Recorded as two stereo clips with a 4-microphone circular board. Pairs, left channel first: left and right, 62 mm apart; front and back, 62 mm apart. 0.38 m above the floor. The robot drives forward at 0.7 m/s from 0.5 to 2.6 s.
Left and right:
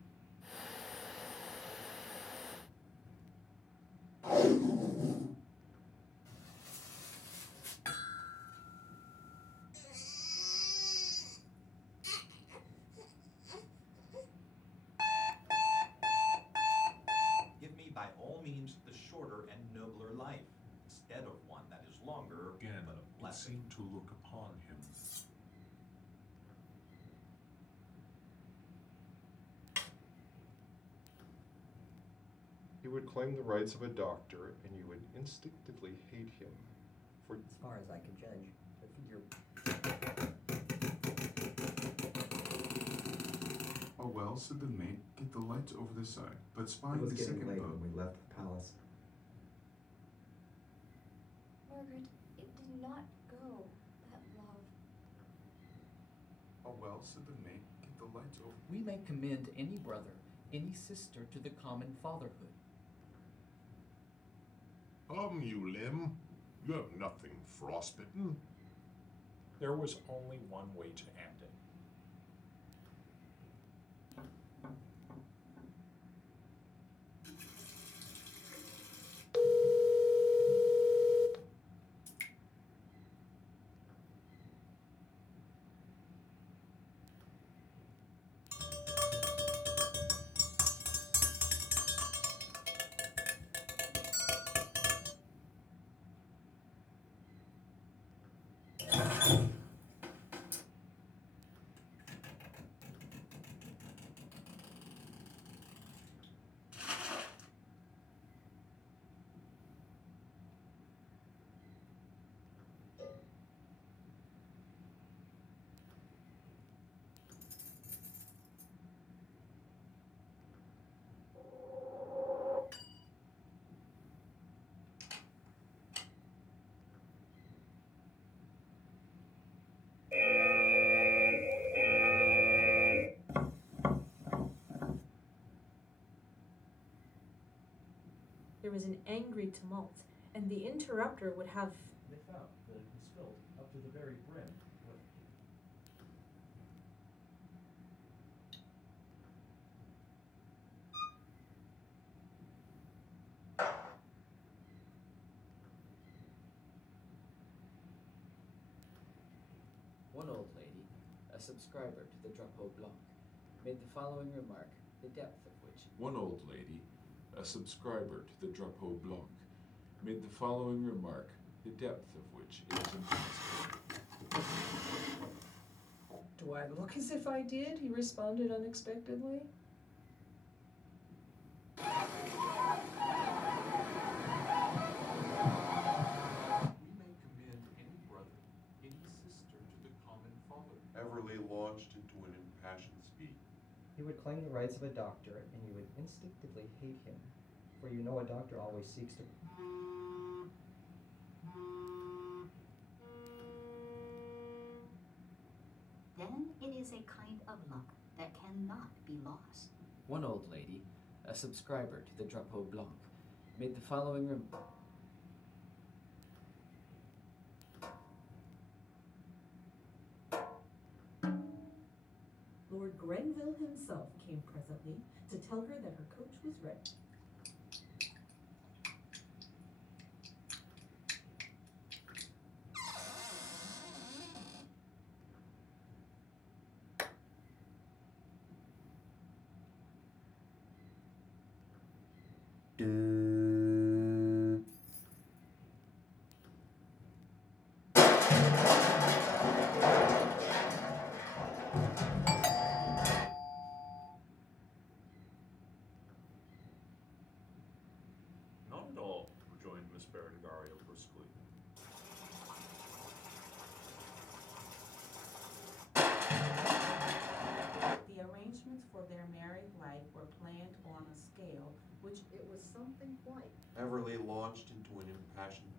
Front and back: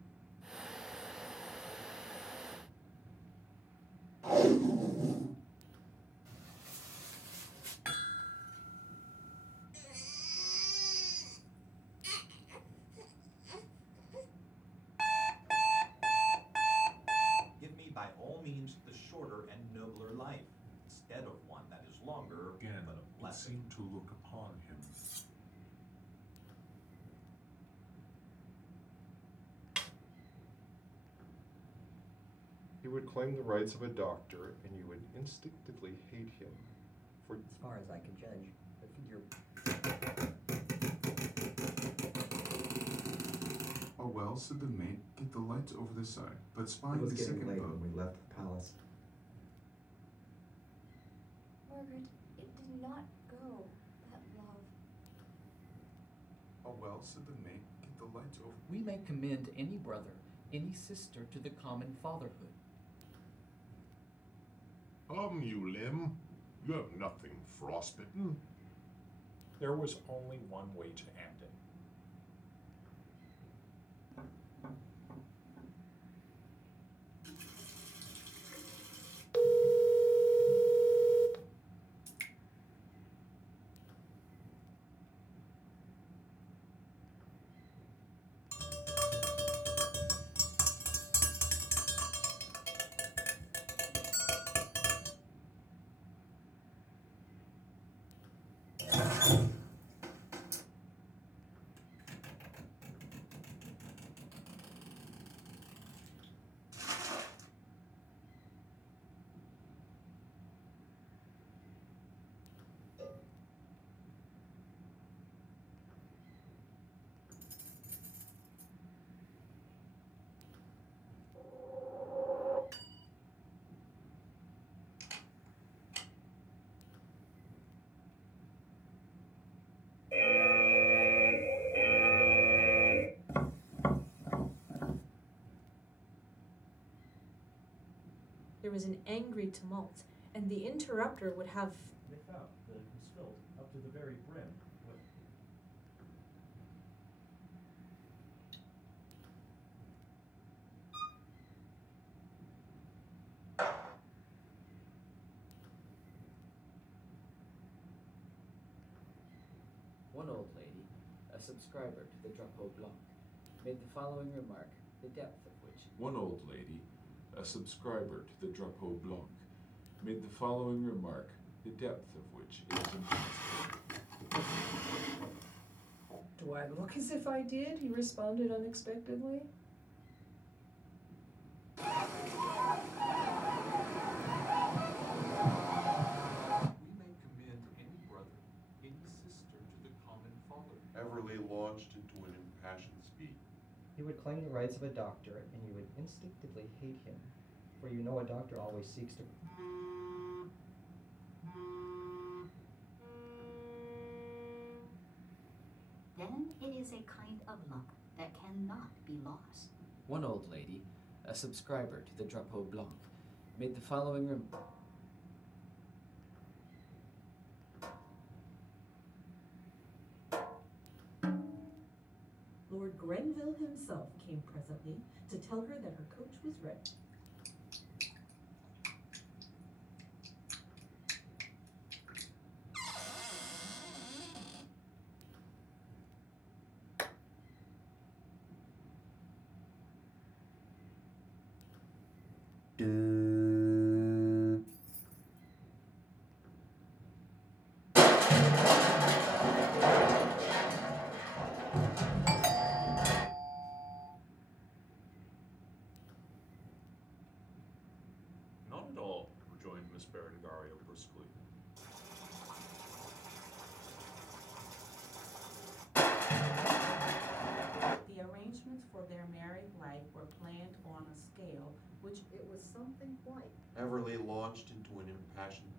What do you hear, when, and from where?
4.2 s tape being pulled: 150° left, 2.5 m
6.2 s footsteps: 140° left, 2.5 m; by 7.8 s 150° left, 1.8 m
7.8 s a chime: 135° left, 3 m
9.7 s a baby crying: 120° left, 2.5 m
15.0 s an alarm clock: 90° right, 0.7 m
17.6 s a man speaking: 175° right, 2 m
22.6 s a man speaking: 175° left, 1.5 m
24.8 s cutlery clinking: 130° left, 3 m
29.8 s a snare drum: 110° right, 0.7 m
32.8 s a man speaking: 155° right, 0.9 m
37.5 s a man speaking: 140° left, 1.4 m
39.3 s a zipper: 165° left, 1.3 m
44.0 s a man speaking: 150° right, 1.8 m
46.9 s a man speaking: 125° right, 1.9 m
51.7 s a woman speaking: 165° right, 1.8 m
56.6 s a man speaking: 140° right, 1.2 m
58.7 s a man speaking: 135° left, 1.0 m
65.1 s a man speaking: 10° left, 0.9 m
69.6 s a man speaking: 25° right, 0.8 m
74.1 s tapping: 170° right, 1.9 m
77.1 s a running tap: 145° left, 1.6 m
79.3 s a phone ringing: 30° right, 0.6 m
82.1 s dripping: 135° left, 2 m
88.5 s tapping: 45° right, 1.0 m
94.1 s a bell: 135° left, 3.5 m
98.8 s dripping: 145° right, 0.8 m
101.8 s a zipper: 150° left, 3.5 m
106.7 s crumpling: 160° right, 0.8 m
113.0 s a cowbell: 140° left, 1.4 m
117.3 s keys jangling: 130° right, 1.1 m
121.3 s a whoosh: 105° right, 0.9 m
122.7 s cutlery clinking: 145° left, 3.5 m
125.0 s a camera shutter: 135° right, 2 m
130.1 s an alarm: 45° right, 1.0 m
133.3 s tapping: 50° right, 0.6 m
138.6 s a woman speaking: 80° right, 0.9 m
142.0 s a man speaking: 115° left, 2.5 m
148.5 s cutlery clinking: straight behind, 1.9 m
150.9 s a violin: 120° left, 2 m
153.6 s a gunshot: 140° left, 2 m
160.1 s a man speaking: 160° left, 1.2 m
166.0 s a man speaking: 35° right, 1.0 m
172.7 s a drawer: 65° right, 0.8 m
176.4 s a woman speaking: 160° left, 1.6 m
181.8 s a bird: 145° right, 2 m
186.8 s a man speaking: 155° left, 2.5 m
190.9 s a man speaking: 140° left, 1.7 m
194.0 s a man speaking: 125° left, 1.0 m
199.4 s a phone buzzing: 135° left, 3 m
203.0 s a violin: 125° left, 2.5 m
206.2 s a woman speaking: 120° right, 2.5 m
210.1 s a man speaking: 80° left, 0.8 m
214.5 s a cupboard door: 155° left, 2 m
221.2 s a snare drum: 120° left, 1.9 m
222.7 s a woman speaking: 120° left, 1.6 m
226.8 s a splash: 160° left, 1.6 m
232.7 s a cupboard door: 85° right, 0.7 m
237.0 s a clap: 55° right, 1.3 m
242.8 s singing: 140° right, 1.1 m
244.7 s keys jangling: 140° left, 2.5 m
247.9 s crushing: 135° left, 1.6 m
252.3 s a doorbell: 145° left, 3 m
258.6 s a man speaking: 110° right, 1.1 m
261.8 s boiling: 150° left, 3 m
265.9 s crushing: 65° right, 1.2 m
268.1 s a woman speaking: 140° left, 3 m
272.3 s a woman speaking: 35° right, 1.4 m
273.8 s a man speaking: 110° right, 1.6 m